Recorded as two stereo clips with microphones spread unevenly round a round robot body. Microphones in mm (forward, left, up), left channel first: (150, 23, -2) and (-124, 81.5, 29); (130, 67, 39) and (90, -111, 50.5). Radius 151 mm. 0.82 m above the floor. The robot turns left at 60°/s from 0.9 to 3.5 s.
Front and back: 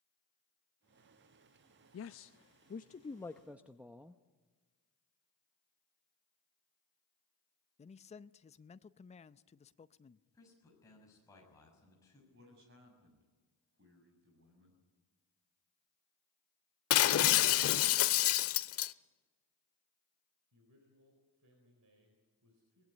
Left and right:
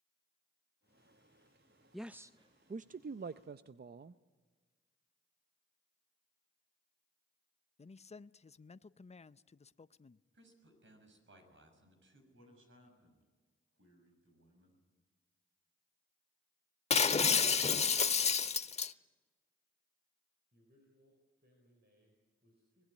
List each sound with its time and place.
1.9 s a man speaking: 10° right, 0.6 m; by 4.2 s 100° right, 0.6 m
7.8 s a man speaking: 40° left, 0.5 m
10.3 s a man speaking: 90° right, 6.5 m
12.3 s a man speaking: 135° right, 6.5 m
16.9 s breaking glass: 25° left, 0.8 m
20.5 s a man speaking: 155° right, 4 m